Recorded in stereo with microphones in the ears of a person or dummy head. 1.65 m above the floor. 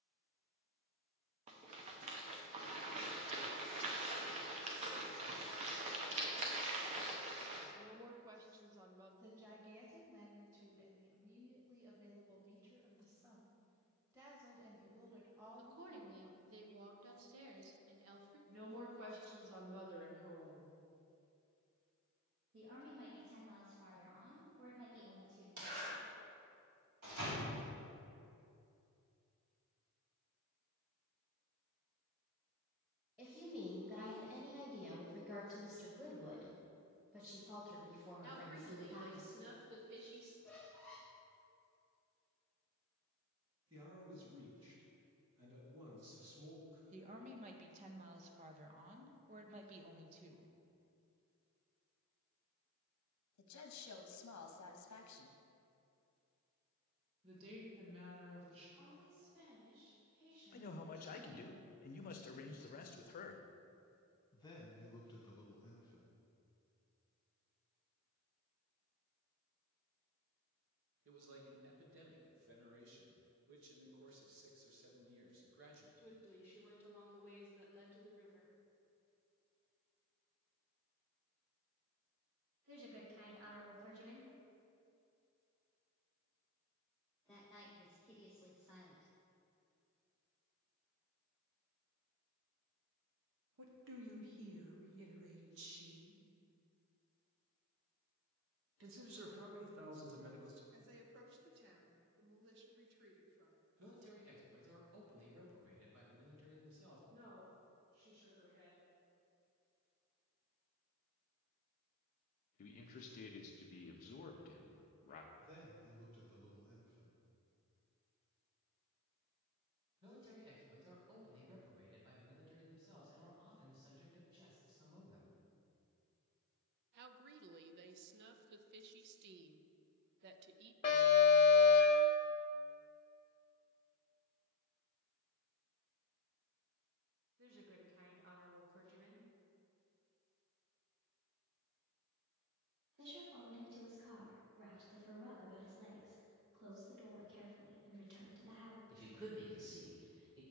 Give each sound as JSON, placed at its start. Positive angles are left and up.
{"t": 1.5, "sound": "a rattle", "side_deg": -35, "distance_m": 0.7}
{"t": 7.8, "sound": "a woman speaking", "side_deg": -25, "distance_m": 0.7}
{"t": 9.2, "sound": "a woman speaking", "side_deg": -20, "distance_m": 1.5}
{"t": 15.6, "sound": "a woman speaking", "side_deg": -85, "distance_m": 1.0}
{"t": 18.5, "sound": "a woman speaking", "side_deg": -85, "distance_m": 2.0}
{"t": 22.5, "sound": "a woman speaking", "side_deg": -55, "distance_m": 1.6}
{"t": 25.6, "sound": "a zipper", "side_deg": -70, "distance_m": 2.5}
{"t": 27.0, "sound": "a door slam", "side_deg": -70, "distance_m": 2.5}
{"t": 33.2, "sound": "a woman speaking", "side_deg": -5, "distance_m": 2.0}
{"t": 38.2, "sound": "a woman speaking", "side_deg": -55, "distance_m": 1.1}
{"t": 40.5, "sound": "a squeak", "side_deg": 5, "distance_m": 0.5}
{"t": 43.7, "sound": "a man speaking", "side_deg": -35, "distance_m": 2.0}
{"t": 46.9, "sound": "a woman speaking", "side_deg": -40, "distance_m": 0.8}
{"t": 53.4, "sound": "a woman speaking", "side_deg": 85, "distance_m": 0.8}
{"t": 57.2, "sound": "a woman speaking", "side_deg": -35, "distance_m": 1.6}
{"t": 58.8, "sound": "a woman speaking", "side_deg": -40, "distance_m": 2.5}
{"t": 60.5, "sound": "a man speaking", "side_deg": 45, "distance_m": 0.6}
{"t": 64.3, "sound": "a man speaking", "side_deg": 20, "distance_m": 1.1}
{"t": 71.0, "sound": "a man speaking", "side_deg": -65, "distance_m": 1.4}
{"t": 76.0, "sound": "a woman speaking", "side_deg": -10, "distance_m": 1.1}
{"t": 82.7, "sound": "a woman speaking", "side_deg": -80, "distance_m": 2.0}
{"t": 87.3, "sound": "a woman speaking", "side_deg": 0, "distance_m": 1.0}
{"t": 93.6, "sound": "a woman speaking", "side_deg": -70, "distance_m": 1.1}
{"t": 98.8, "sound": "a man speaking", "side_deg": -70, "distance_m": 0.9}
{"t": 100.7, "sound": "a woman speaking", "side_deg": -65, "distance_m": 1.2}
{"t": 103.8, "sound": "a man speaking", "side_deg": -75, "distance_m": 1.9}
{"t": 107.1, "sound": "a woman speaking", "side_deg": -55, "distance_m": 1.4}
{"t": 112.6, "sound": "a man speaking", "side_deg": 40, "distance_m": 0.6}
{"t": 115.4, "sound": "a man speaking", "side_deg": -75, "distance_m": 2.5}
{"t": 120.0, "sound": "a man speaking", "side_deg": -25, "distance_m": 2.0}
{"t": 127.0, "sound": "a woman speaking", "side_deg": -60, "distance_m": 0.6}
{"t": 130.8, "sound": "an alarm", "side_deg": 20, "distance_m": 0.9}
{"t": 137.4, "sound": "a woman speaking", "side_deg": -65, "distance_m": 1.2}
{"t": 143.0, "sound": "a woman speaking", "side_deg": -65, "distance_m": 1.8}
{"t": 148.9, "sound": "a man speaking", "side_deg": -25, "distance_m": 1.3}